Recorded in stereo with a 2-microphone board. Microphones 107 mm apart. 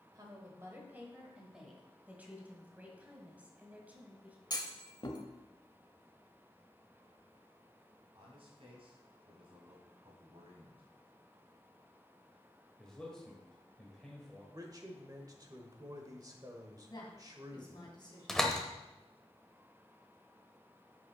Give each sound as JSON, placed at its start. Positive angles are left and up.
{"t": 0.1, "sound": "a woman speaking", "side_deg": -35, "distance_m": 1.7}
{"t": 2.1, "sound": "a woman speaking", "side_deg": -15, "distance_m": 1.7}
{"t": 4.5, "sound": "a clunk", "side_deg": 40, "distance_m": 0.9}
{"t": 8.1, "sound": "a man speaking", "side_deg": -60, "distance_m": 2.0}
{"t": 12.8, "sound": "a man speaking", "side_deg": 5, "distance_m": 1.8}
{"t": 14.5, "sound": "a man speaking", "side_deg": -35, "distance_m": 1.1}
{"t": 16.9, "sound": "a woman speaking", "side_deg": 45, "distance_m": 2.5}
{"t": 18.3, "sound": "a door slam", "side_deg": 5, "distance_m": 1.0}